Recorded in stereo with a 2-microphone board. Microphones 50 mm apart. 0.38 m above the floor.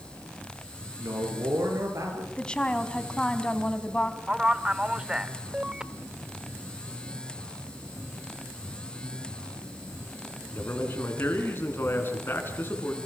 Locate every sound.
1.0 s a man speaking: 80° right, 8 m
2.4 s a woman speaking: 20° left (ahead or behind), 2.5 m
4.3 s a man speaking: 15° right (ahead or behind), 1.0 m
10.5 s a man speaking: 50° left (ahead or behind), 5.5 m